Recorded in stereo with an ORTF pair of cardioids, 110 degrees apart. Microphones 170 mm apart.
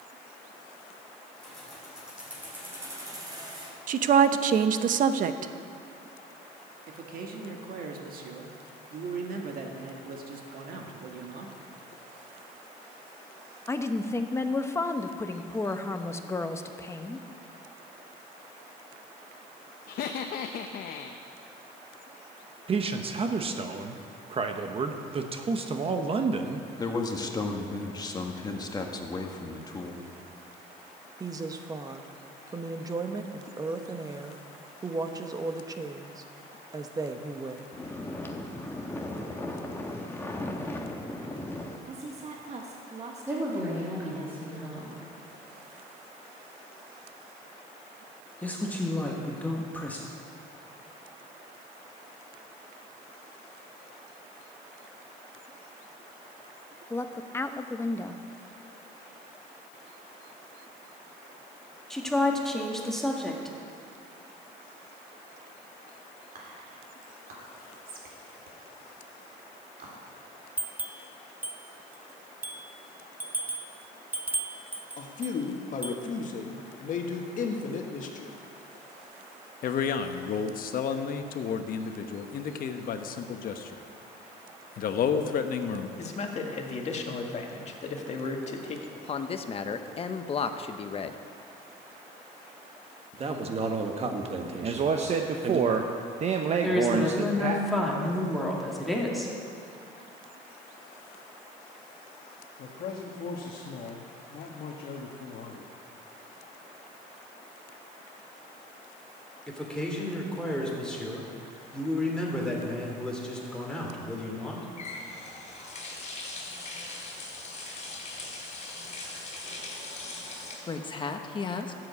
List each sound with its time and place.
1.4 s keys jangling: 5° left, 5 m; by 3.8 s 30° right, 4 m
3.9 s a woman speaking: 55° right, 0.9 m
6.9 s a man speaking: 60° right, 2 m
13.7 s a woman speaking: 15° left, 1.0 m
19.9 s laughter: 65° left, 0.8 m
22.7 s a man speaking: 35° right, 1.1 m
26.8 s a man speaking: 25° left, 1.7 m
31.2 s a woman speaking: 20° right, 1.0 m
37.7 s snoring: 15° left, 1.3 m
41.9 s a woman speaking: 40° right, 1.5 m
43.3 s a woman speaking: 15° right, 2.5 m
48.4 s a man speaking: 10° left, 1.4 m
56.9 s a woman speaking: 15° left, 0.9 m
61.9 s a woman speaking: 5° left, 1.8 m
66.3 s whispering: 60° right, 3.5 m
70.6 s a bell: 10° right, 0.8 m
75.0 s a man speaking: 55° left, 1.8 m
79.6 s a man speaking: 60° left, 1.1 m
86.0 s a man speaking: 45° left, 1.9 m
89.0 s a man speaking: 35° left, 0.9 m
93.1 s a man speaking: 35° right, 1.6 m
94.6 s a man speaking: 45° right, 0.9 m
96.6 s a woman speaking: straight ahead, 3 m
102.6 s a man speaking: 60° left, 1.5 m
109.5 s a man speaking: 5° left, 3 m
114.8 s a running tap: 40° left, 5.5 m
120.7 s a woman speaking: 30° left, 1.2 m